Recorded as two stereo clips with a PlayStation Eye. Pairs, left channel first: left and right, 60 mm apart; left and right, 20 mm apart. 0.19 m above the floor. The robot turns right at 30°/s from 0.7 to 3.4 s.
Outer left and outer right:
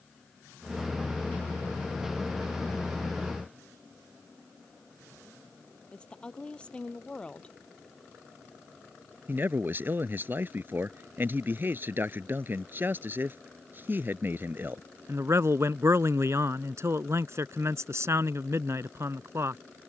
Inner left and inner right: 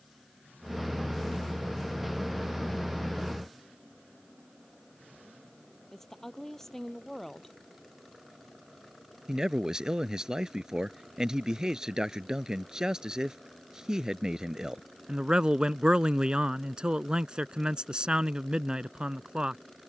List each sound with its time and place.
5.9 s a woman speaking: 20° left (ahead or behind)
9.3 s a man speaking: 40° right (ahead or behind)
15.1 s a man speaking: 55° right (ahead or behind)